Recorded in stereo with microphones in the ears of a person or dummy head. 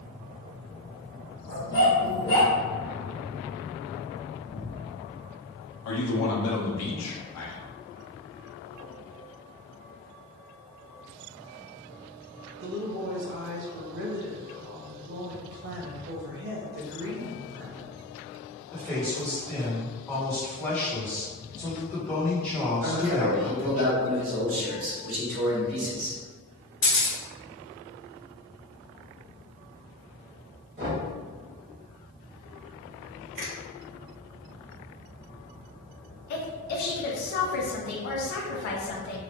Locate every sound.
1.5 s a dog barking: 25° left (ahead or behind), 1.6 m
4.5 s breathing: 35° left (ahead or behind), 1.1 m
5.8 s a man speaking: 85° left, 0.8 m
12.6 s a woman speaking: 65° right (ahead or behind), 0.9 m
18.7 s a man speaking: 10° left (ahead or behind), 1.2 m
22.8 s a man speaking: 70° right (ahead or behind), 1.3 m
26.8 s a camera shutter: 35° left (ahead or behind), 1.6 m
30.8 s knocking: 35° right (ahead or behind), 1.0 m
33.4 s a finger snap: 60° right (ahead or behind), 1.6 m
36.3 s a woman speaking: 55° left (ahead or behind), 0.8 m